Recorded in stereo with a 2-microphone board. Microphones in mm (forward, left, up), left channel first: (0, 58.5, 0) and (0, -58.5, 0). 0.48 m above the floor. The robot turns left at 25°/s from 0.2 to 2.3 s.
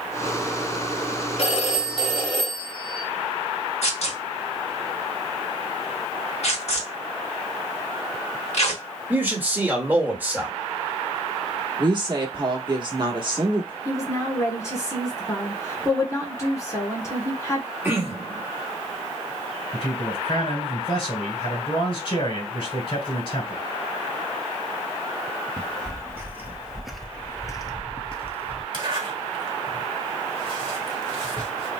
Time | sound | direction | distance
1.4 | a phone ringing | 50° left (ahead or behind) | 1.0 m
3.8 | tearing paper | 60° left (ahead or behind) | 1.1 m
9.1 | a man speaking | 15° right (ahead or behind) | 1.3 m
11.8 | a woman speaking | 40° right (ahead or behind) | 0.9 m
13.8 | a woman speaking | 25° left (ahead or behind) | 1.3 m
17.8 | throat clearing | 15° right (ahead or behind) | 1.3 m
19.7 | a man speaking | 50° left (ahead or behind) | 1.8 m
25.6 | footsteps | 25° right (ahead or behind) | 1.1 m
28.7 | a zipper | 40° right (ahead or behind) | 1.4 m